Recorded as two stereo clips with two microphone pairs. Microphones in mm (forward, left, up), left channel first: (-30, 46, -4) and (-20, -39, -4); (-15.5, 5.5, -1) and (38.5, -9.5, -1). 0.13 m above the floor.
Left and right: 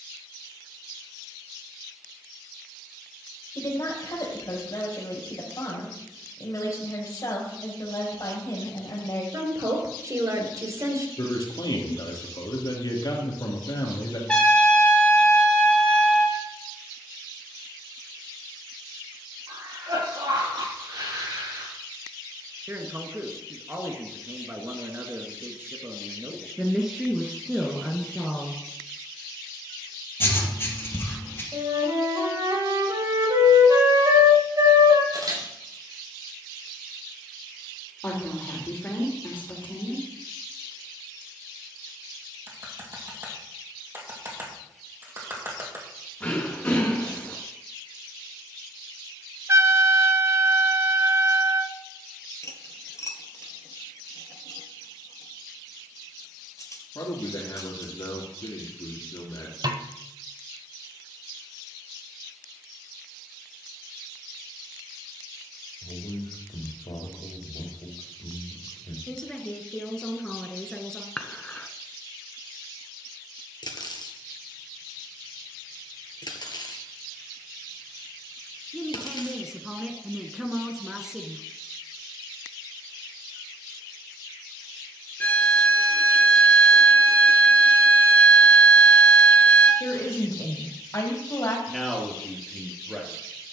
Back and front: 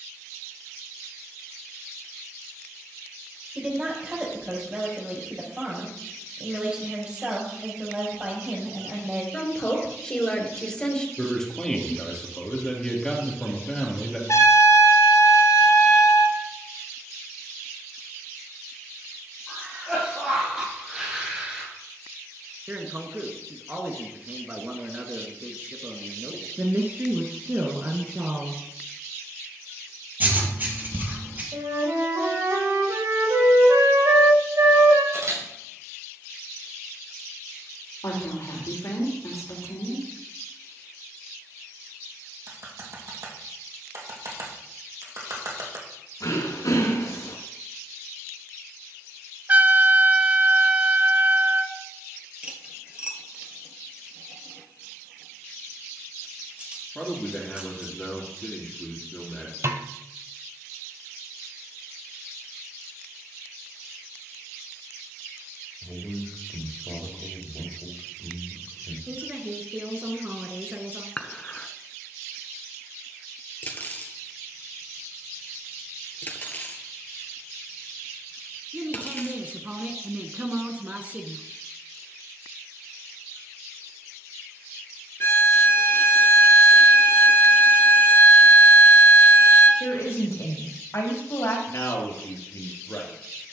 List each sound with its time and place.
3.5 s a woman speaking: 55° left, 5 m
9.3 s a woman speaking: 120° right, 3 m
11.2 s a man speaking: 85° left, 2.5 m
14.3 s a trumpet: 175° left, 3.5 m
19.5 s a cough: 95° right, 3.5 m
22.7 s a man speaking: 45° right, 1.7 m
26.6 s a woman speaking: straight ahead, 1.6 m
30.2 s writing: 40° left, 3 m
31.5 s a flute: 35° right, 6.5 m
35.1 s a camera shutter: 45° right, 6 m
38.0 s a woman speaking: 160° left, 4 m
42.5 s typing on a keyboard: 25° right, 3 m
46.2 s throat clearing: 175° left, 4.5 m
49.5 s a trumpet: 55° right, 0.7 m
52.4 s cutlery clinking: 55° left, 1.6 m
57.0 s a man speaking: 90° left, 3 m
59.6 s a snare drum: 50° right, 1.1 m
65.8 s a man speaking: 80° left, 4 m
69.1 s a woman speaking: 20° left, 1.5 m
71.2 s dishes clattering: 150° left, 0.9 m
73.6 s cutlery clinking: 115° left, 1.6 m
78.7 s a woman speaking: 5° right, 1.3 m
85.2 s a violin: 160° left, 1.6 m
89.8 s a woman speaking: 140° left, 3.5 m
91.7 s a man speaking: 175° right, 2.5 m